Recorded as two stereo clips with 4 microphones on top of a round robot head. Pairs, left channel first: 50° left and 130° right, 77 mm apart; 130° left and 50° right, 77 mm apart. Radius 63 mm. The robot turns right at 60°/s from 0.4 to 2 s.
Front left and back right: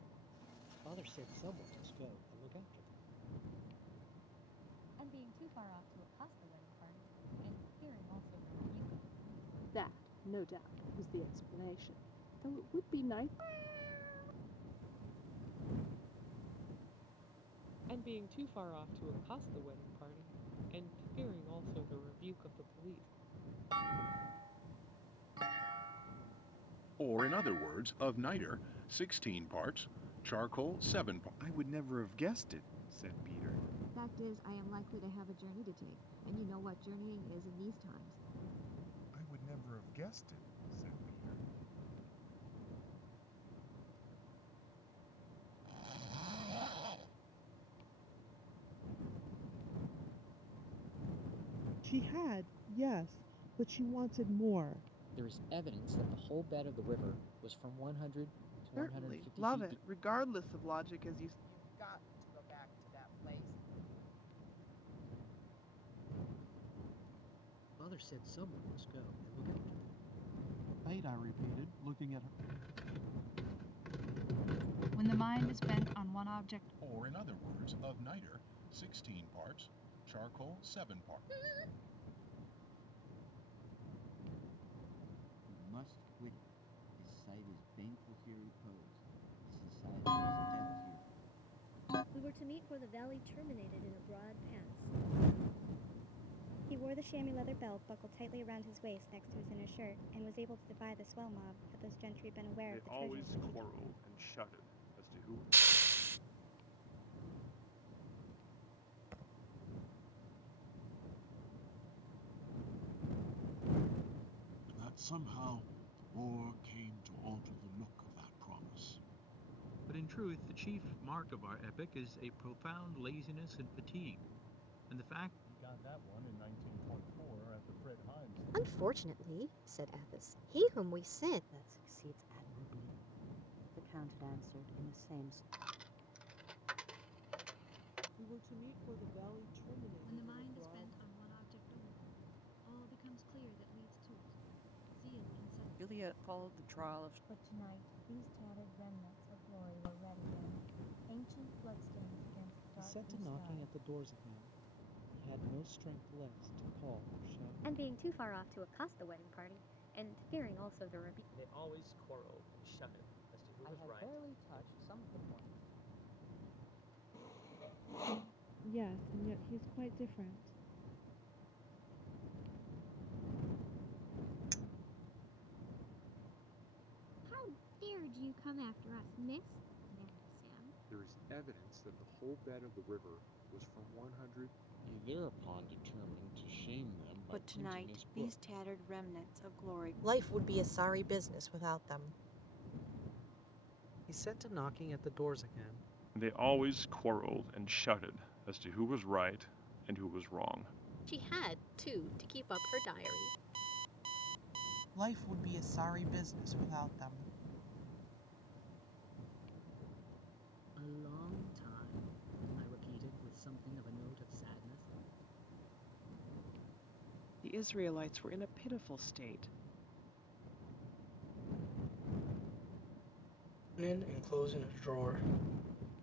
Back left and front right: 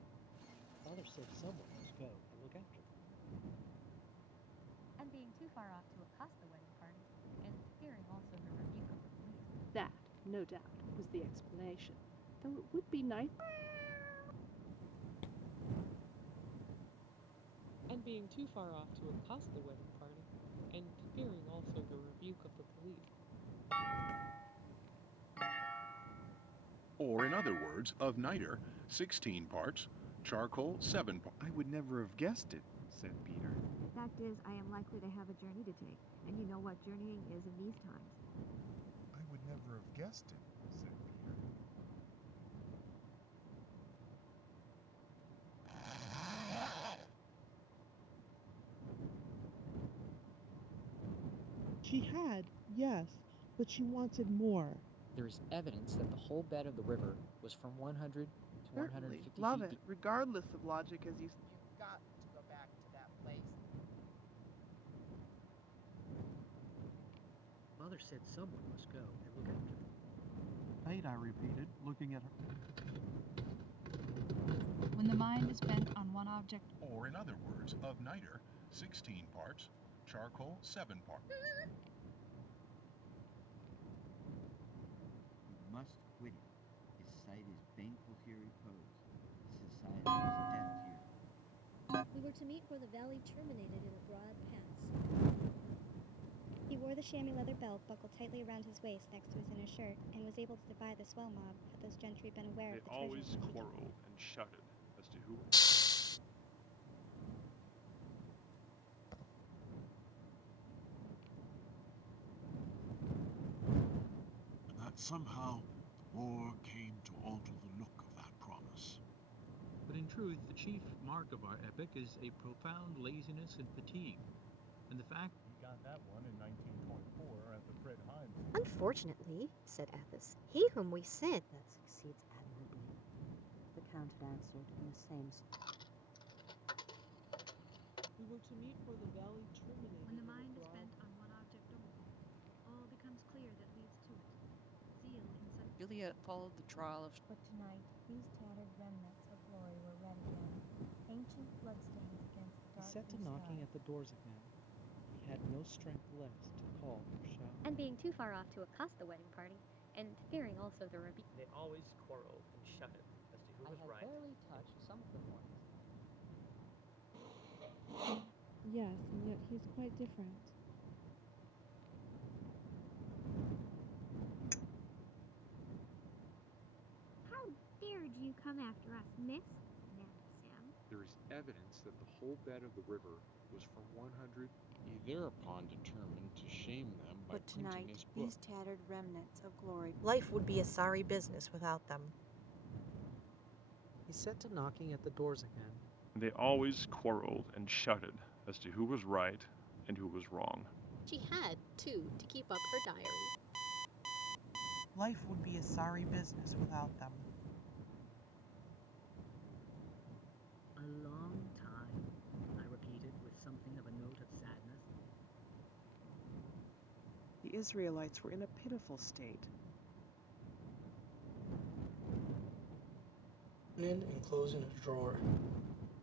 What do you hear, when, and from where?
0.8 s a man speaking: 135° left; by 2.9 s 155° right
5.0 s a woman speaking: 125° right
9.7 s a woman speaking: 45° left
13.4 s a cat meowing: 95° right
17.9 s a woman speaking: 55° right
23.7 s a clunk: 155° right
27.0 s a man speaking: straight ahead
31.4 s a man speaking: 90° right
34.0 s a woman speaking: 165° right
39.1 s a man speaking: 5° right
45.6 s a zipper: 135° right
51.8 s a woman speaking: 80° right
55.2 s a man speaking: 135° right
58.8 s a woman speaking: 5° right
61.5 s a woman speaking: straight ahead
67.8 s a man speaking: 20° left
70.8 s a man speaking: 110° right
72.4 s cutlery clinking: 40° right
75.0 s a woman speaking: 35° right
76.8 s a man speaking: 125° right
81.3 s singing: 100° right
85.5 s a man speaking: 145° right
90.1 s a clunk: 5° left
92.1 s a woman speaking: 20° right
96.7 s a woman speaking: 70° right
102.7 s a man speaking: 25° left
105.5 s a hiss: 165° left
109.1 s a thud: 170° left
114.7 s a man speaking: 140° right
119.9 s a man speaking: 40° right
125.5 s a man speaking: 15° left
128.5 s a woman speaking: 95° right
131.5 s a woman speaking: straight behind
135.5 s a dropped coin: 150° left
138.2 s a woman speaking: 80° right
140.0 s a woman speaking: 25° left
145.8 s a woman speaking: 145° right
147.3 s a woman speaking: 5° left
152.8 s a man speaking: 150° right
157.6 s a woman speaking: 10° left
161.3 s a man speaking: 15° left
163.6 s a man speaking: 5° right
167.1 s sawing: 5° right
168.6 s a woman speaking: 25° right
174.5 s a clink: 170° right
177.2 s a woman speaking: 160° right
180.9 s a man speaking: 120° right
184.9 s a man speaking: 130° right
187.3 s a woman speaking: 55° right
190.0 s a woman speaking: 100° right
194.1 s a man speaking: 45° right
196.2 s a man speaking: 175° left
201.1 s a woman speaking: 30° right
202.6 s an alarm clock: 130° right
204.9 s a woman speaking: 170° right
210.8 s a man speaking: 155° right
217.4 s a woman speaking: 110° left
223.8 s a drawer: 30° right